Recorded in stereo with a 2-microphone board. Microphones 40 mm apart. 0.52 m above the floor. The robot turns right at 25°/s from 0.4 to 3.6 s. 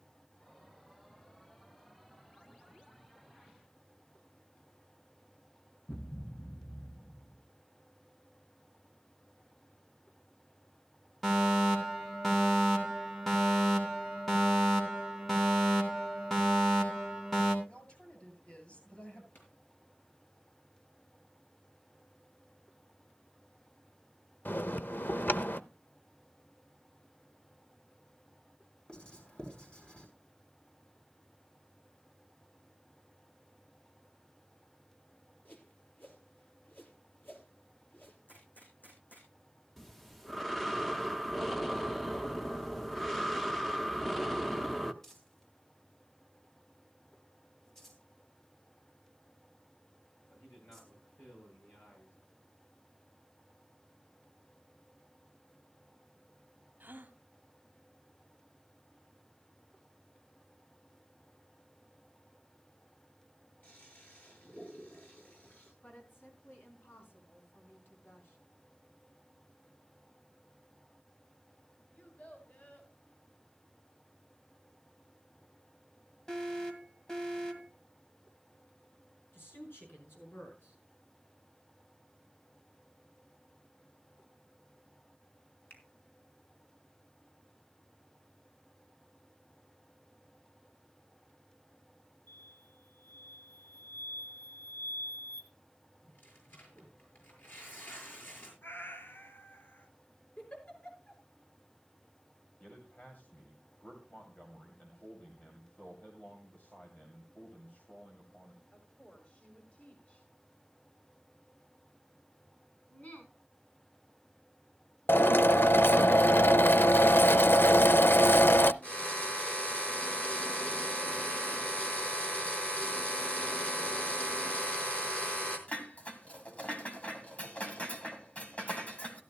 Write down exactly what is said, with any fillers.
But it's simply impossible for me to gush. You know that. To stew chickens or birds. Past me, gripped Montgomery, and holding him, fell headlong beside him and pulled him sprawling upon it. Of course, she would teach. No.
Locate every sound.
5.9 s a thud: 85° left, 3 m
11.2 s a fire alarm: 5° left (ahead or behind), 2.5 m
17.6 s a woman speaking: 30° left (ahead or behind), 7.5 m
19.4 s a pop: 70° left (ahead or behind), 5 m
24.4 s a bell: 60° left (ahead or behind), 0.6 m
28.9 s writing: 30° left (ahead or behind), 5.5 m
35.5 s a whoosh: 60° left (ahead or behind), 3.5 m
38.3 s a gunshot: 55° left (ahead or behind), 5 m
39.8 s breathing: 5° left (ahead or behind), 1.0 m
45.0 s crumpling: 10° left (ahead or behind), 4 m
50.3 s a man speaking: 85° left, 9.5 m
56.8 s a gasp: 55° right (ahead or behind), 1.7 m
63.6 s a toilet flushing: 55° left (ahead or behind), 9 m
65.8 s a woman speaking: 75° left (ahead or behind), 4 m
71.9 s a child speaking: 45° left (ahead or behind), 3.5 m
76.3 s an alarm: 15° left (ahead or behind), 1.9 m
79.3 s a man speaking: 75° left (ahead or behind), 6.5 m
85.7 s a finger snap: 65° left (ahead or behind), 3 m
92.3 s an explosion: 75° left (ahead or behind), 2 m
96.0 s tearing paper: 60° left (ahead or behind), 6 m
98.6 s a cat meowing: 70° left (ahead or behind), 1.6 m
100.4 s a giggle: 50° left (ahead or behind), 4 m
102.6 s a man speaking: 50° left (ahead or behind), 2.5 m
108.7 s a woman speaking: 40° left (ahead or behind), 2.5 m
112.9 s a woman speaking: 45° left (ahead or behind), 6.5 m
115.1 s a drill: 70° left (ahead or behind), 0.5 m
118.8 s a drill: 40° left (ahead or behind), 3.5 m
125.7 s dishes clattering: 40° left (ahead or behind), 2.5 m